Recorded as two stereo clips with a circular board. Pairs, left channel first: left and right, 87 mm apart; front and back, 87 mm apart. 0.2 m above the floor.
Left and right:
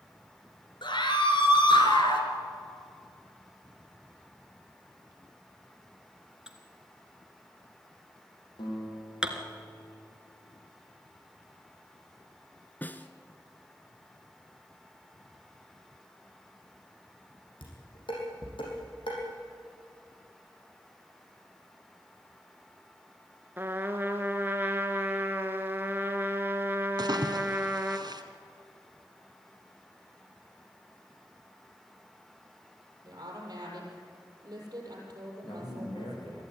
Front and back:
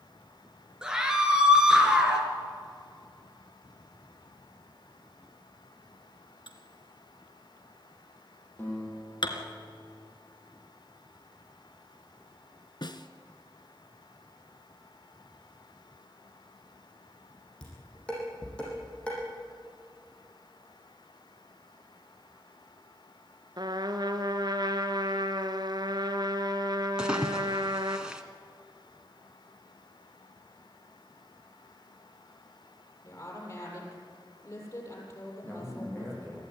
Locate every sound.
0.8 s a scream: 100° left, 3.5 m
6.5 s dishes clattering: 10° right, 2 m
8.6 s a guitar: 65° left, 6.5 m
12.8 s a snare drum: 25° left, 1.2 m
17.6 s dishes clattering: 80° left, 6.5 m
23.6 s a trumpet: 155° right, 1.8 m
27.0 s a splash: 100° right, 1.4 m
33.0 s a woman speaking: 50° right, 7 m
35.4 s a man speaking: 65° left, 7 m